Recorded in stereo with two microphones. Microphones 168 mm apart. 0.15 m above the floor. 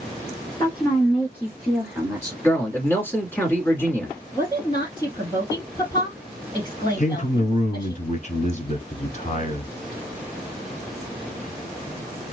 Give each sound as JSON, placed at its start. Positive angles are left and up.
{"t": 0.6, "sound": "a woman speaking", "side_deg": 30, "distance_m": 1.9}
{"t": 2.4, "sound": "a man speaking", "side_deg": 10, "distance_m": 1.5}
{"t": 4.3, "sound": "a woman speaking", "side_deg": 25, "distance_m": 3.0}
{"t": 7.0, "sound": "a man speaking", "side_deg": 45, "distance_m": 1.4}